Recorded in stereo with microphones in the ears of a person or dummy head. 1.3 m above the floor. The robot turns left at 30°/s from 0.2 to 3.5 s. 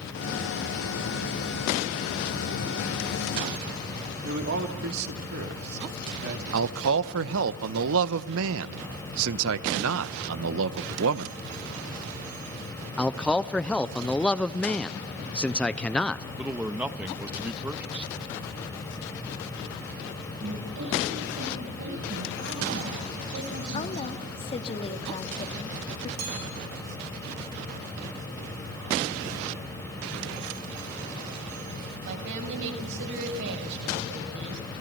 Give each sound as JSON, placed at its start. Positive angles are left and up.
{"t": 4.2, "sound": "a man speaking", "side_deg": -60, "distance_m": 2.5}
{"t": 6.5, "sound": "a man speaking", "side_deg": -75, "distance_m": 0.8}
{"t": 13.0, "sound": "a man speaking", "side_deg": 5, "distance_m": 0.6}
{"t": 16.4, "sound": "a man speaking", "side_deg": -10, "distance_m": 1.0}
{"t": 20.4, "sound": "a woman speaking", "side_deg": -75, "distance_m": 9.0}
{"t": 23.7, "sound": "a woman speaking", "side_deg": 30, "distance_m": 1.8}
{"t": 26.2, "sound": "a chime", "side_deg": -50, "distance_m": 9.0}
{"t": 32.0, "sound": "a woman speaking", "side_deg": -65, "distance_m": 6.0}